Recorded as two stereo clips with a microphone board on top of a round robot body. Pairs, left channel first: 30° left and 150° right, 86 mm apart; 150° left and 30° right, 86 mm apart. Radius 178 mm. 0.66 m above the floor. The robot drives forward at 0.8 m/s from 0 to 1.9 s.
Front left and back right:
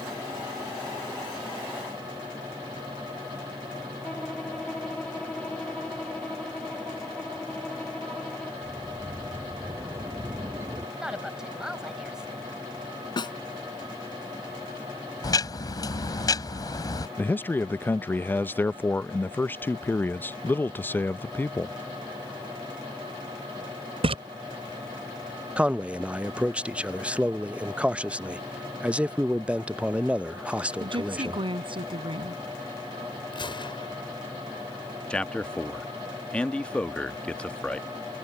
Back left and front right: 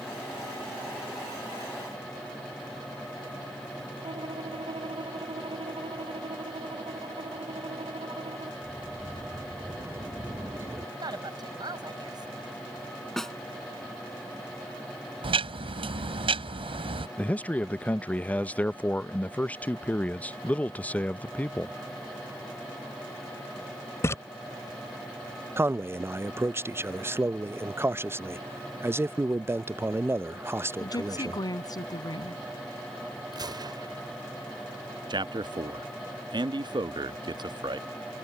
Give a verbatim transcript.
Not above ten miles, I guess. The history of the country has, therefore, in the first two periods, little to say of the people. Conway and I approached each other slowly and cautiously, as if we were bent upon another hostile collision. Gypsy glanced at the ring. Chapter four. Andy Foger Gets a Fright.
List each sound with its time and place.
4.0 s a violin: 50° right
8.6 s a sliding door: 90° right
11.0 s a woman speaking: 70° right
13.2 s a snare drum: 65° left
15.2 s ticking: 15° right
17.2 s a man speaking: 85° left
24.0 s a splash: 150° right
25.6 s a man speaking: 80° right
30.8 s a woman speaking: 165° right
33.3 s a gunshot: 10° left
35.1 s a man speaking: 45° right